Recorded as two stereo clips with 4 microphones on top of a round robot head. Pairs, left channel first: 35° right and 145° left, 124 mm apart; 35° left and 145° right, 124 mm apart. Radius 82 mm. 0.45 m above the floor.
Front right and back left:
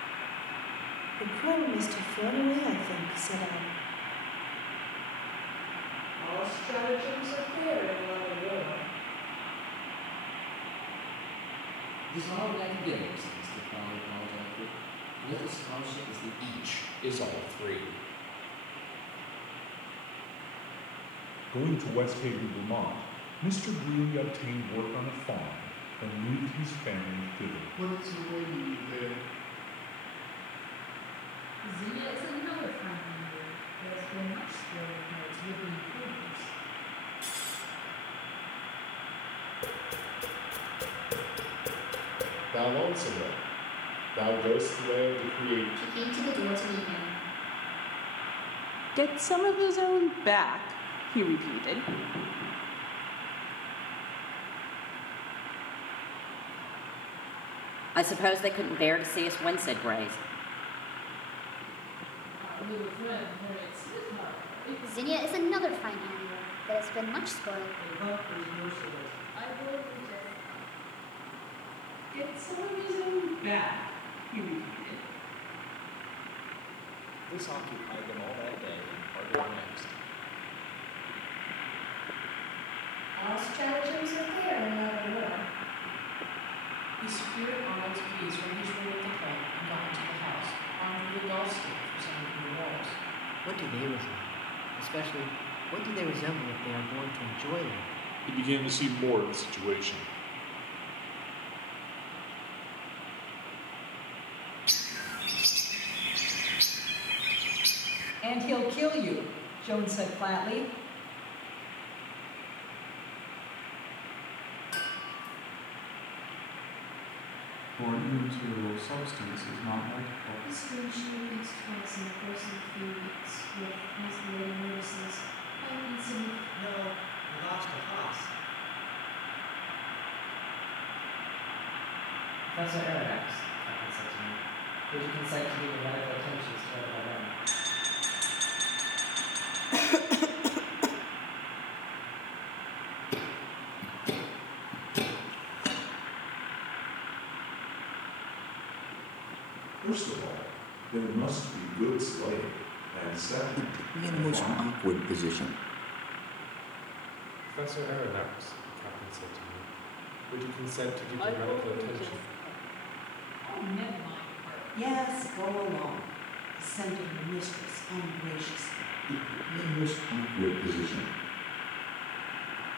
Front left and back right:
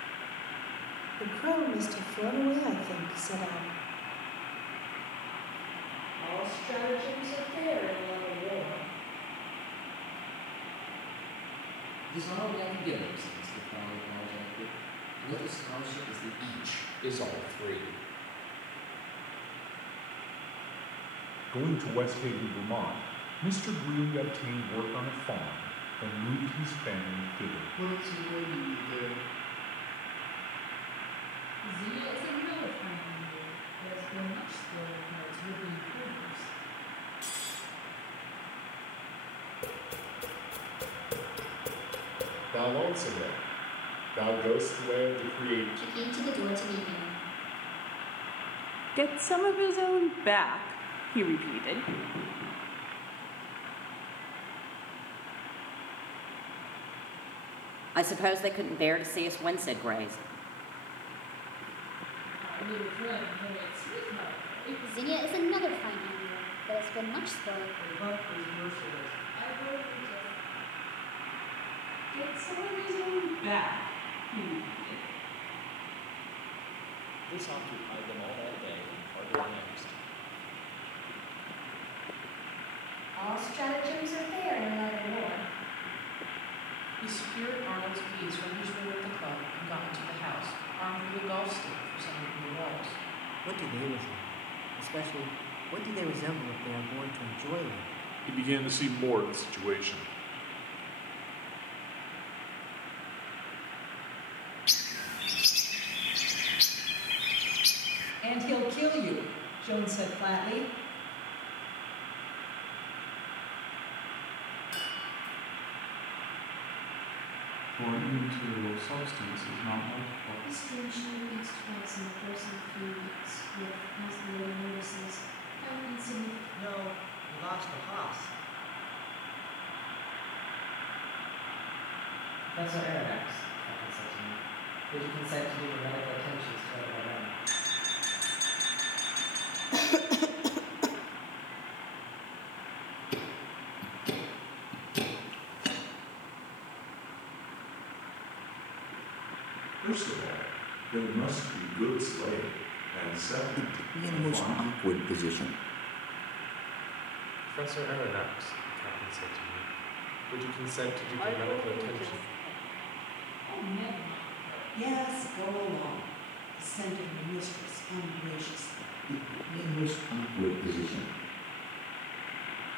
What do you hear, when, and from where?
1.2 s a woman speaking: 20° right, 2.0 m
6.2 s a woman speaking: 80° left, 6.5 m
12.1 s a man speaking: 90° left, 7.5 m
16.4 s a man speaking: 5° right, 2 m
21.5 s a man speaking: 40° right, 1.6 m
27.8 s a man speaking: 95° left, 5.5 m
31.6 s a woman speaking: 35° left, 6 m
37.2 s cutlery clinking: 70° left, 5 m
39.6 s tapping: straight ahead, 1.6 m
42.5 s a man speaking: 145° left, 2.0 m
45.8 s a woman speaking: 120° left, 6 m
49.0 s a woman speaking: 20° right, 0.8 m
51.9 s knocking: 45° left, 1.9 m
58.0 s a woman speaking: 90° right, 0.7 m
62.4 s a woman speaking: 160° left, 3.5 m
64.8 s a woman speaking: 55° left, 1.2 m
67.8 s a woman speaking: 105° left, 2.5 m
69.3 s a woman speaking: 65° left, 4 m
72.1 s a woman speaking: 150° left, 5.5 m
77.3 s a man speaking: 10° left, 2 m
79.3 s a thud: 165° left, 1.0 m
83.2 s a woman speaking: 135° left, 4 m
87.0 s a woman speaking: 120° left, 3.5 m
93.5 s a man speaking: 105° right, 1.1 m
98.3 s a man speaking: 145° left, 1.1 m
104.7 s a bird: 75° left, 0.5 m
108.2 s a woman speaking: 45° left, 2.5 m
114.7 s a chime: 25° left, 3.5 m
117.8 s a man speaking: straight ahead, 3 m
120.4 s a woman speaking: 90° left, 4.5 m
126.6 s a man speaking: 45° right, 2.5 m
132.5 s a man speaking: 85° left, 3.5 m
137.4 s tapping: 100° left, 6.5 m
139.7 s a cough: 10° left, 0.8 m
143.1 s ticking: 35° left, 2.0 m
149.8 s a man speaking: 110° left, 6 m
153.6 s a man speaking: 90° left, 0.9 m
157.5 s a man speaking: 130° left, 2.5 m
161.2 s a woman speaking: 25° right, 1.5 m
163.4 s a woman speaking: 60° left, 4.5 m
164.8 s a woman speaking: 65° left, 4 m
169.1 s a man speaking: 115° left, 2.5 m